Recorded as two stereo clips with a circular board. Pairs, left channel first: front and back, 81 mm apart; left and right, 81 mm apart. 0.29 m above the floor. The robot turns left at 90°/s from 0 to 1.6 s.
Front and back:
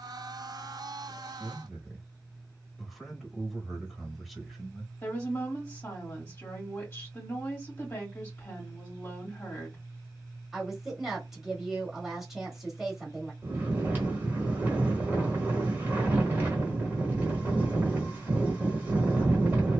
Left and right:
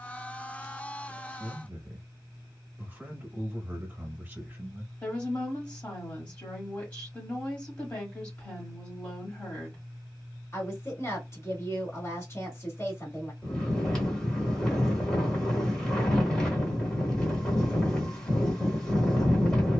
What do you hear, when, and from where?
1.4 s a man speaking: 70° right, 0.9 m; by 4.9 s 90° right, 0.9 m
5.0 s a woman speaking: 35° left, 1.4 m
10.5 s a woman speaking: 95° left, 1.4 m
13.4 s snoring: 160° left, 1.4 m